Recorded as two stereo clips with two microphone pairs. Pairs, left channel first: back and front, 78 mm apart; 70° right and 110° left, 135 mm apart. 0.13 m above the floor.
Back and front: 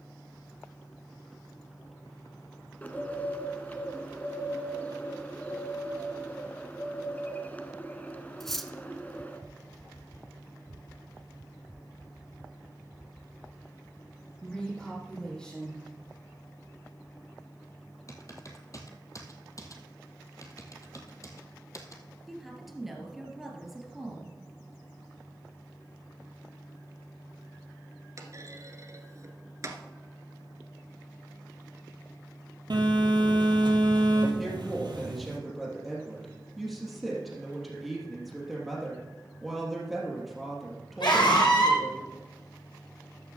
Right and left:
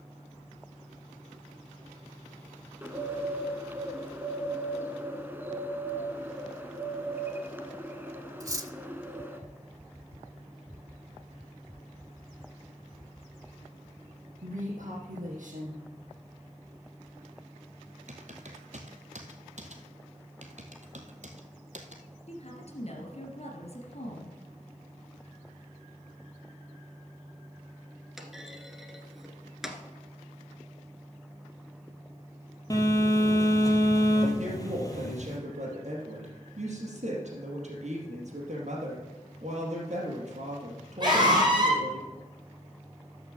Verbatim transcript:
Repopulation. You happen to know if your brother is at home. When Ercole and his younger brother Edward used to sit in the winter evenings with their mother while their veteran father told them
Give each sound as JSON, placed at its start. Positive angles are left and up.
{"t": 2.8, "sound": "a bird", "azimuth_deg": 160, "distance_m": 0.9}
{"t": 8.4, "sound": "cutlery clinking", "azimuth_deg": 95, "distance_m": 0.8}
{"t": 14.4, "sound": "a woman speaking", "azimuth_deg": 95, "distance_m": 3.0}
{"t": 18.1, "sound": "typing on a keyboard", "azimuth_deg": 135, "distance_m": 1.4}
{"t": 22.3, "sound": "a woman speaking", "azimuth_deg": -90, "distance_m": 2.5}
{"t": 28.2, "sound": "a clunk", "azimuth_deg": 25, "distance_m": 1.3}
{"t": 32.7, "sound": "a phone buzzing", "azimuth_deg": -5, "distance_m": 2.0}
{"t": 34.4, "sound": "a woman speaking", "azimuth_deg": 85, "distance_m": 3.5}
{"t": 41.0, "sound": "a scream", "azimuth_deg": 170, "distance_m": 5.5}